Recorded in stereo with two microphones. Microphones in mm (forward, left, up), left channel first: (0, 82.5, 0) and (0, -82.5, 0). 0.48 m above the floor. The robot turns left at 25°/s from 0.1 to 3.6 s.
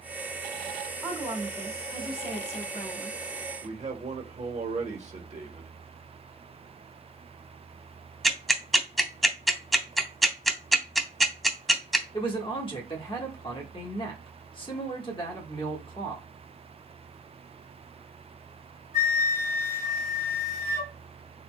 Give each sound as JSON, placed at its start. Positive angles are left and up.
{"t": 1.0, "sound": "a woman speaking", "azimuth_deg": 170, "distance_m": 1.3}
{"t": 3.6, "sound": "a man speaking", "side_deg": -45, "distance_m": 1.0}
{"t": 8.2, "sound": "ticking", "side_deg": 0, "distance_m": 0.8}
{"t": 12.1, "sound": "a man speaking", "side_deg": 30, "distance_m": 1.2}
{"t": 18.9, "sound": "a flute", "side_deg": 55, "distance_m": 1.4}